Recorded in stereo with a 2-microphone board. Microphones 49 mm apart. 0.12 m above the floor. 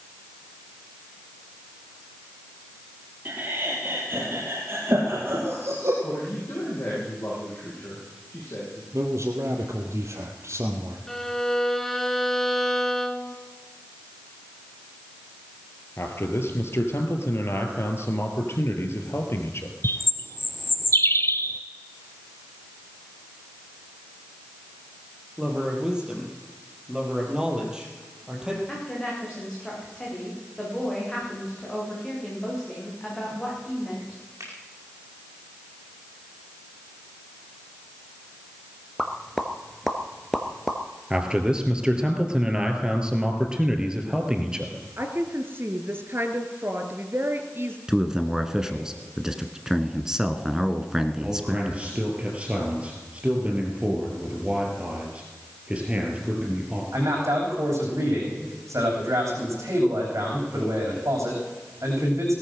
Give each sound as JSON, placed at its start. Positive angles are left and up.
{"t": 3.2, "sound": "laughter", "side_deg": -45, "distance_m": 3.5}
{"t": 6.0, "sound": "a man speaking", "side_deg": 55, "distance_m": 6.5}
{"t": 8.9, "sound": "a man speaking", "side_deg": -70, "distance_m": 3.0}
{"t": 11.1, "sound": "a violin", "side_deg": 5, "distance_m": 0.9}
{"t": 16.0, "sound": "a man speaking", "side_deg": 55, "distance_m": 2.0}
{"t": 19.8, "sound": "a bird", "side_deg": 55, "distance_m": 0.7}
{"t": 25.4, "sound": "a man speaking", "side_deg": -15, "distance_m": 4.0}
{"t": 28.7, "sound": "a woman speaking", "side_deg": 10, "distance_m": 8.5}
{"t": 34.4, "sound": "a finger snap", "side_deg": -80, "distance_m": 5.5}
{"t": 39.0, "sound": "a pop", "side_deg": 0, "distance_m": 0.9}
{"t": 41.1, "sound": "a man speaking", "side_deg": -15, "distance_m": 2.0}
{"t": 45.0, "sound": "a woman speaking", "side_deg": -50, "distance_m": 1.9}
{"t": 47.9, "sound": "a man speaking", "side_deg": -10, "distance_m": 1.1}
{"t": 51.2, "sound": "a man speaking", "side_deg": -25, "distance_m": 3.0}
{"t": 56.9, "sound": "a man speaking", "side_deg": -80, "distance_m": 8.5}